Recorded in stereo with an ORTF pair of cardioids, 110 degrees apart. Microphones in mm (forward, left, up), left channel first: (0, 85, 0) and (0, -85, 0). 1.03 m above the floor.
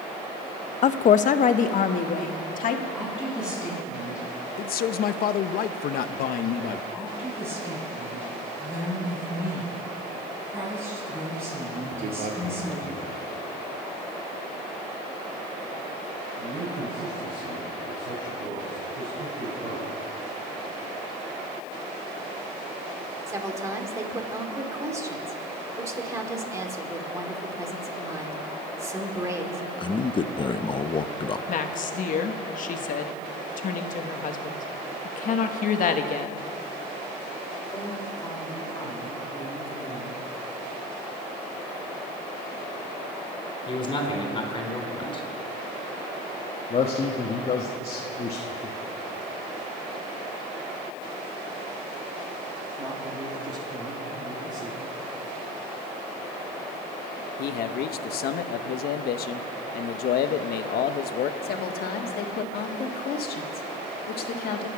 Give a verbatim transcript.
Of course, I ride the army way. Type after the statement. It serves my father right for not buying me my... After the statement, learn with me. Christ works in distance of you. Several times they put awkward questions, which the Countess answered with wonderful presence of mind. So brave. I knew that Barrymore walked it up. Max, dear, she said, turning to her husband, I cannot hear that again. He was nothing like my friend Robert. Last evening he does this. He had reached the summit of his ambition, and the joy of it made all his work. Several times they put awkward questions, which the Countess...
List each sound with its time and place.
0.8 s a woman speaking: 45° left, 0.6 m; by 2.8 s 55° left, 1.8 m
2.9 s a woman speaking: 5° right, 8 m
4.6 s a man speaking: 65° left, 0.7 m
6.9 s a woman speaking: 15° right, 7 m
11.9 s a man speaking: 60° right, 3 m
16.4 s a man speaking: 65° right, 6.5 m
23.3 s a woman speaking: 20° right, 2.5 m
29.8 s a man speaking: 30° left, 0.7 m
31.5 s a woman speaking: 55° left, 1.2 m
37.7 s a man speaking: 15° left, 4 m
43.7 s a man speaking: 30° left, 3.5 m
46.7 s a man speaking: 35° left, 1.5 m
52.8 s a man speaking: 25° right, 2.5 m
57.4 s a man speaking: 65° left, 0.9 m
61.4 s a woman speaking: 65° left, 1.8 m